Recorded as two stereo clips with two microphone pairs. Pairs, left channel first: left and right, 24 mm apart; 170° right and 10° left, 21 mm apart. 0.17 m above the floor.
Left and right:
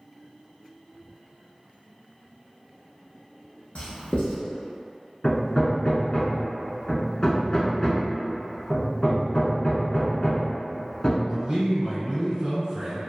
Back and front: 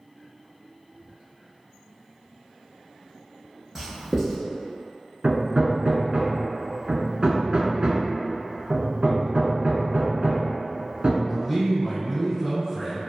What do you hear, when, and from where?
3.8 s writing: 85° left, 1.0 m
5.2 s hammering: 35° left, 0.5 m
11.3 s a man speaking: 65° right, 1.2 m